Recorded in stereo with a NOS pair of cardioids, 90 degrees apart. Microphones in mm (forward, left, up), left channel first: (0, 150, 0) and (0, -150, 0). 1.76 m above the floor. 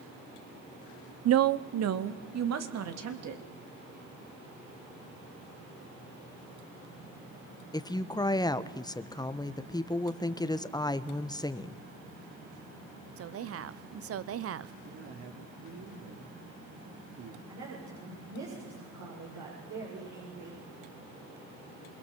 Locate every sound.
1.2 s a woman speaking: 55° right, 0.9 m; by 3.4 s 60° right, 4 m
7.7 s a woman speaking: 15° left, 1.4 m
13.2 s a woman speaking: 50° right, 1.1 m
14.8 s a man speaking: 65° right, 3.5 m
17.5 s a woman speaking: 65° right, 7 m